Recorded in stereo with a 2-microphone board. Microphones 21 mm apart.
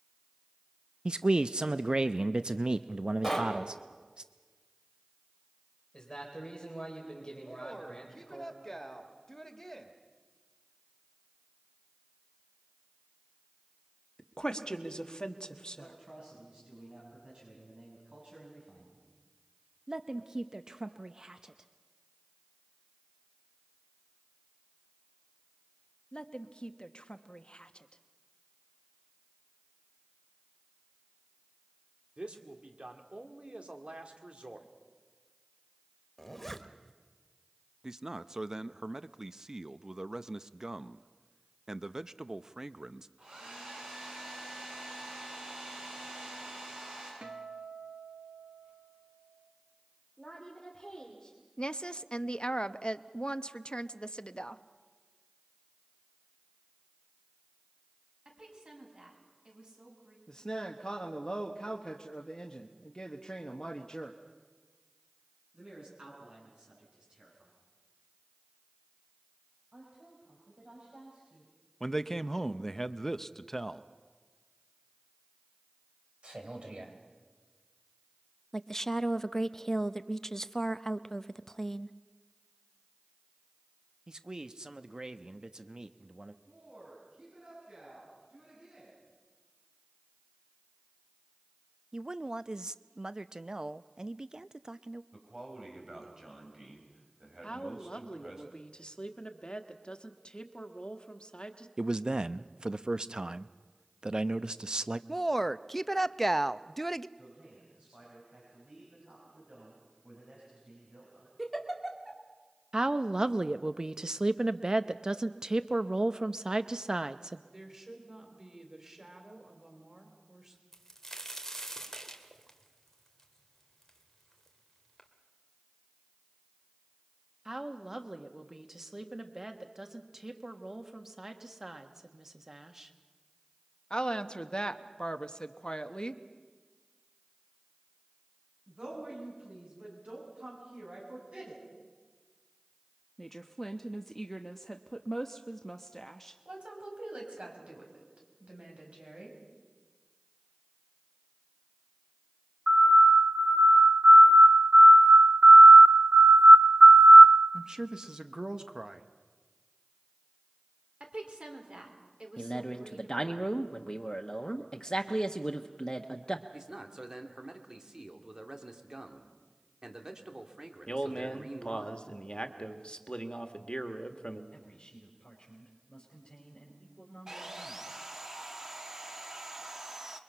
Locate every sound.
1.1 s a man speaking: 45° right (ahead or behind), 0.5 m
3.2 s knocking: 5° left (ahead or behind), 3.5 m
5.9 s a man speaking: 40° left (ahead or behind), 3.5 m
7.4 s a woman speaking: 20° left (ahead or behind), 1.6 m
14.2 s a woman speaking: 45° left (ahead or behind), 1.5 m
15.8 s a man speaking: 45° right (ahead or behind), 5.5 m
19.9 s a woman speaking: 30° right (ahead or behind), 0.7 m
26.1 s a woman speaking: 55° left (ahead or behind), 1.1 m
32.2 s a man speaking: 70° right (ahead or behind), 1.9 m
36.2 s a zipper: 10° left (ahead or behind), 1.2 m
37.8 s a man speaking: 25° right (ahead or behind), 0.5 m
43.2 s a hair dryer: 85° right, 9.5 m
47.2 s a guitar: 55° right (ahead or behind), 1.1 m
50.2 s a woman speaking: 30° left (ahead or behind), 3 m
51.6 s a woman speaking: 55° left (ahead or behind), 0.7 m
58.2 s a woman speaking: 50° right (ahead or behind), 5 m
60.3 s a man speaking: 35° left (ahead or behind), 1.2 m
65.5 s a man speaking: 45° right (ahead or behind), 9.5 m
69.7 s a woman speaking: 80° right, 4.5 m
71.8 s a man speaking: 20° left (ahead or behind), 0.6 m
76.2 s a man speaking: 65° right (ahead or behind), 3.5 m
78.5 s a woman speaking: 20° left (ahead or behind), 0.6 m
84.1 s a man speaking: 35° right (ahead or behind), 0.9 m
86.5 s a woman speaking: 75° right (ahead or behind), 9.5 m
91.9 s a woman speaking: 35° right (ahead or behind), 0.5 m
95.1 s a man speaking: 30° right (ahead or behind), 5 m
97.4 s a woman speaking: 55° left (ahead or behind), 1.3 m
101.8 s a man speaking: 40° right (ahead or behind), 0.6 m
105.1 s a woman speaking: 10° left (ahead or behind), 0.5 m
107.2 s a man speaking: 70° right (ahead or behind), 6 m
111.4 s a giggle: centre (ahead or behind), 2 m
112.7 s a woman speaking: 35° right (ahead or behind), 0.6 m
117.5 s a woman speaking: 25° right (ahead or behind), 3.5 m
120.7 s a crack: 20° left (ahead or behind), 1.7 m
127.5 s a woman speaking: 20° right (ahead or behind), 1.5 m
133.9 s a woman speaking: 45° left (ahead or behind), 1.0 m
138.7 s a woman speaking: 80° right, 8 m
143.2 s a woman speaking: 15° left (ahead or behind), 0.7 m
146.4 s a woman speaking: 70° right (ahead or behind), 5 m
152.7 s a siren: 85° right, 5.5 m; by 157.3 s 15° right (ahead or behind), 1.1 m
157.5 s a man speaking: 35° right (ahead or behind), 1.0 m
161.0 s a woman speaking: 65° right (ahead or behind), 3 m
162.4 s a man speaking: 35° left (ahead or behind), 0.9 m
166.5 s a man speaking: 30° right (ahead or behind), 2.0 m
170.9 s a man speaking: 55° left (ahead or behind), 1.5 m
174.5 s a man speaking: 50° left (ahead or behind), 4.5 m
177.3 s sawing: 25° right (ahead or behind), 1.1 m